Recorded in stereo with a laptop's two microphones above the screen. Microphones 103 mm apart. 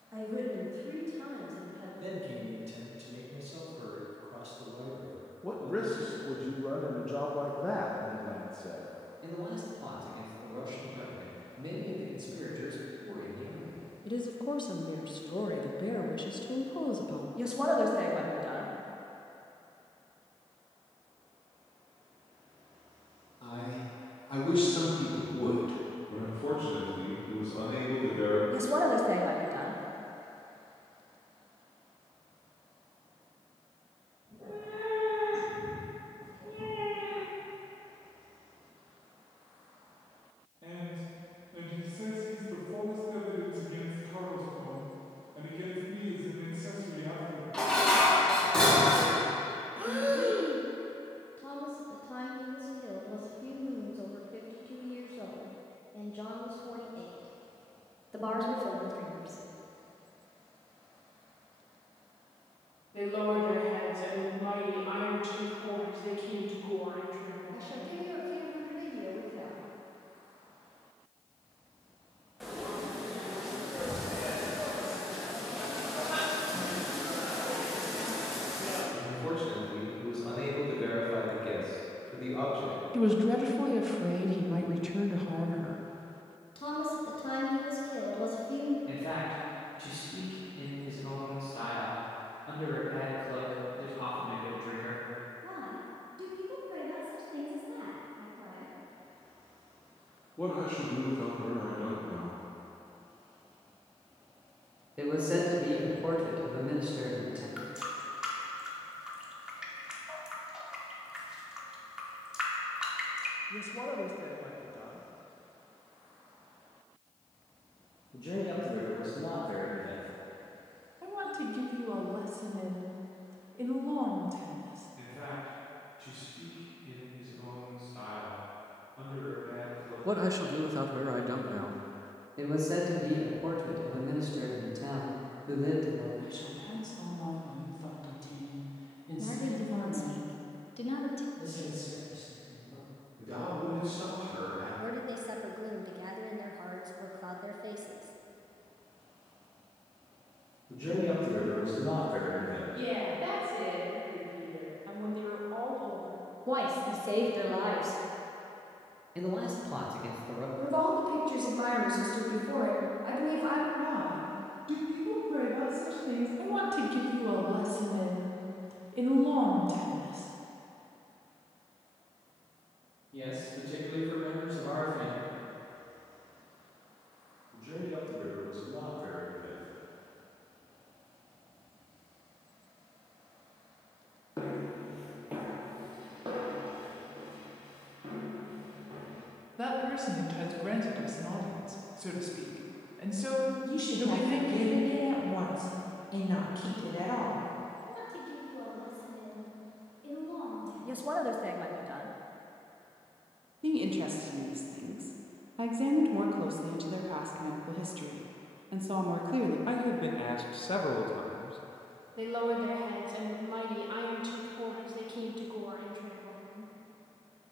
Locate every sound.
0.1 s a woman speaking: 25° right (ahead or behind), 1.5 m
2.0 s a man speaking: 75° right (ahead or behind), 1.8 m
5.4 s a man speaking: 5° left (ahead or behind), 0.7 m
9.2 s a man speaking: 45° right (ahead or behind), 1.7 m
14.1 s a woman speaking: 45° left (ahead or behind), 0.7 m
17.4 s a woman speaking: 5° right (ahead or behind), 1.3 m
23.4 s a man speaking: 50° left (ahead or behind), 1.2 m
26.1 s a man speaking: 60° left (ahead or behind), 1.0 m
28.5 s a woman speaking: 25° right (ahead or behind), 0.7 m
34.2 s a cat meowing: 30° right (ahead or behind), 2.5 m
40.6 s a man speaking: 45° right (ahead or behind), 1.6 m
47.5 s dishes clattering: 5° left (ahead or behind), 1.1 m
49.8 s breathing: 15° right (ahead or behind), 0.6 m
51.4 s a woman speaking: 20° left (ahead or behind), 0.7 m
58.1 s a woman speaking: centre (ahead or behind), 1.9 m
62.9 s a woman speaking: 65° left (ahead or behind), 2.5 m
67.5 s a woman speaking: 35° right (ahead or behind), 1.2 m
72.4 s frying: centre (ahead or behind), 0.9 m
78.9 s a man speaking: 5° left (ahead or behind), 1.8 m
82.9 s a woman speaking: 5° right (ahead or behind), 1.0 m
86.5 s a woman speaking: 55° left (ahead or behind), 1.2 m
88.9 s a man speaking: 65° left (ahead or behind), 2 m
95.4 s a woman speaking: 45° right (ahead or behind), 1.0 m
100.4 s a man speaking: 20° left (ahead or behind), 1.3 m
105.0 s a man speaking: 10° right (ahead or behind), 2.5 m
107.6 s a running tap: 5° right (ahead or behind), 1.2 m
113.5 s a woman speaking: 20° left (ahead or behind), 0.7 m
118.1 s a man speaking: 40° left (ahead or behind), 0.8 m
121.0 s a woman speaking: 25° right (ahead or behind), 1.2 m
125.0 s a man speaking: 5° right (ahead or behind), 2.0 m
130.1 s a man speaking: 30° right (ahead or behind), 0.5 m
132.4 s a man speaking: 35° right (ahead or behind), 1.4 m
136.2 s a woman speaking: 40° left (ahead or behind), 1.7 m
139.2 s a woman speaking: 65° left (ahead or behind), 0.8 m
141.4 s a man speaking: 20° left (ahead or behind), 1.5 m
143.2 s a man speaking: 65° right (ahead or behind), 2.5 m
144.8 s a woman speaking: 35° right (ahead or behind), 0.6 m
150.7 s a man speaking: 25° left (ahead or behind), 2 m
152.7 s a woman speaking: 60° right (ahead or behind), 2.5 m
154.9 s a woman speaking: 50° right (ahead or behind), 0.9 m
156.5 s a woman speaking: 30° right (ahead or behind), 1.3 m
159.2 s a man speaking: 10° right (ahead or behind), 0.9 m
160.6 s a woman speaking: 45° right (ahead or behind), 1.1 m
163.8 s a woman speaking: 55° right (ahead or behind), 0.9 m
166.4 s a woman speaking: 65° right (ahead or behind), 1.1 m
173.1 s a man speaking: 70° left (ahead or behind), 2 m
177.5 s a man speaking: 35° right (ahead or behind), 1.7 m
184.4 s footsteps: 30° left (ahead or behind), 1.2 m; by 189.2 s 60° right (ahead or behind), 4.5 m
189.6 s a woman speaking: 5° right (ahead or behind), 0.9 m
193.7 s a woman speaking: 35° left (ahead or behind), 1.1 m
197.8 s a woman speaking: 85° left, 2 m
200.8 s a woman speaking: 15° right (ahead or behind), 0.8 m
203.6 s a woman speaking: 55° right (ahead or behind), 0.8 m
209.7 s a man speaking: 55° left (ahead or behind), 0.5 m
212.2 s a woman speaking: 45° right (ahead or behind), 0.8 m